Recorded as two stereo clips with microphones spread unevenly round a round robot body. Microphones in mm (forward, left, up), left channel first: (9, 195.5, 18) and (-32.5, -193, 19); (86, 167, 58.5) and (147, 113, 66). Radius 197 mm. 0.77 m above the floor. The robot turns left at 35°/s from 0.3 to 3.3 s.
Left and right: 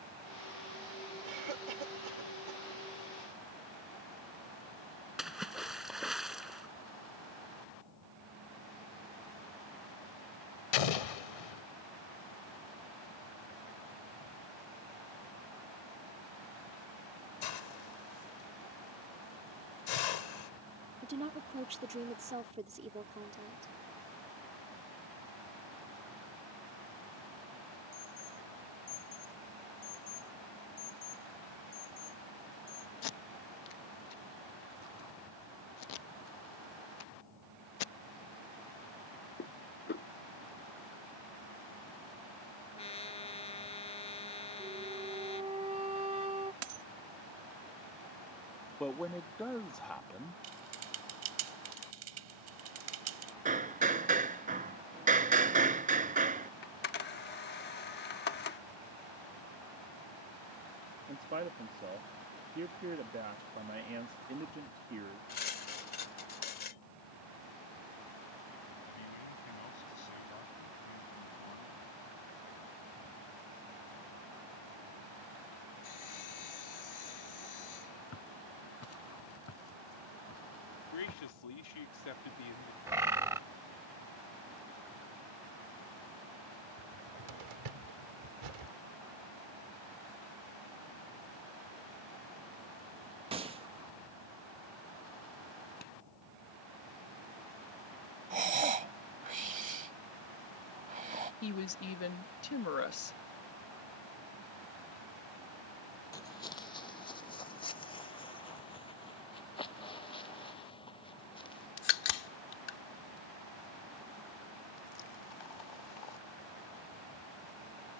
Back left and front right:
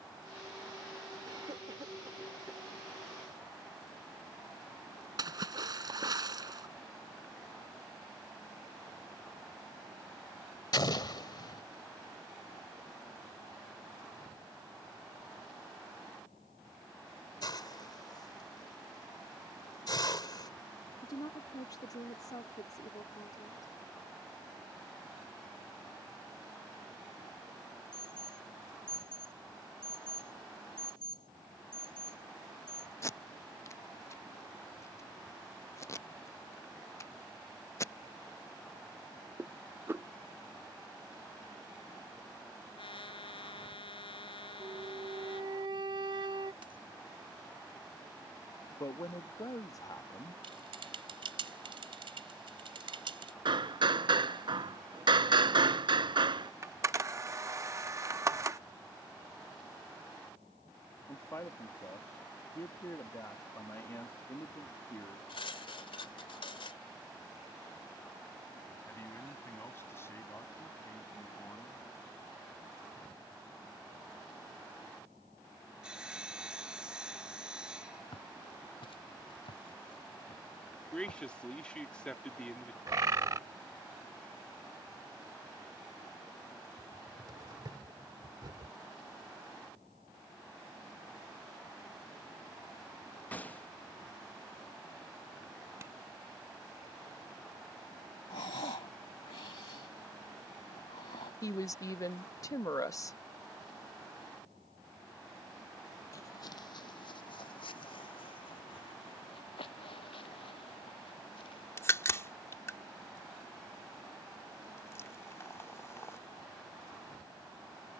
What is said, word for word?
Do not reproach the dream itself for this evil content. But when it does happen, in spite of himself, he appeared abashed by my aunt's indigent tears. Have you anything else to say, Doctor, seeing from the coroner? Graciously, she accepted the invitation. He was even timorous.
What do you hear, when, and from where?
1.2 s a cough: 85° right; by 2.6 s 135° right
5.2 s a splash: 5° right
10.7 s an explosion: 105° left
17.4 s a hiss: 105° left
21.0 s a woman speaking: 170° right
27.9 s an alarm: 110° left
33.0 s tape being pulled: 95° left
39.4 s dishes clattering: 20° left
42.8 s a trumpet: 160° left
44.6 s a flute: 20° right
46.6 s a dropped coin: 95° right
48.8 s a man speaking: 170° left
50.4 s typing on a keyboard: 40° right
53.5 s hammering: 25° right
56.6 s a camera shutter: 20° left
61.1 s a man speaking: 160° right
65.3 s cutlery clinking: 150° left
68.9 s a man speaking: 80° left
75.8 s sawing: 40° left
78.1 s footsteps: 140° left; by 81.2 s 145° left
80.9 s a man speaking: 65° left
82.9 s a bird: 15° right
86.8 s a cupboard door: 100° right
93.3 s a gunshot: 165° right
95.8 s a clap: 15° left
98.3 s breathing: 165° right
101.4 s a woman speaking: 125° left
106.1 s footsteps: 160° left
111.8 s a crack: 85° left